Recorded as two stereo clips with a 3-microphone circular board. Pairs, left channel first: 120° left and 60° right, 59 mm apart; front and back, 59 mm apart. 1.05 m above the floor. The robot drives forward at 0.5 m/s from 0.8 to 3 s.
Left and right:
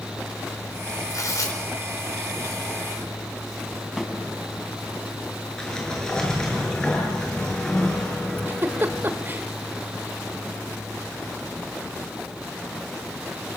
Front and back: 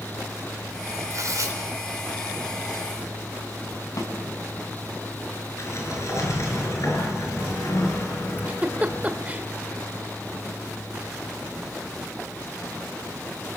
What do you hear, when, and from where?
1.1 s tearing paper: 150° left, 3.5 m
4.0 s a snare drum: 25° left, 3.5 m
5.6 s a sliding door: 40° left, 6.5 m
8.4 s a giggle: 115° right, 1.6 m